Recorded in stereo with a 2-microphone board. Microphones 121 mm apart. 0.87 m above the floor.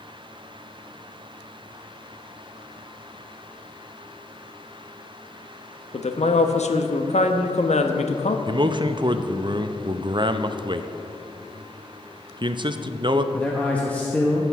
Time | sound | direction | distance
5.9 | a man speaking | 70° left (ahead or behind) | 0.8 m
8.5 | a man speaking | 40° right (ahead or behind) | 0.5 m
13.3 | a man speaking | 10° left (ahead or behind) | 0.9 m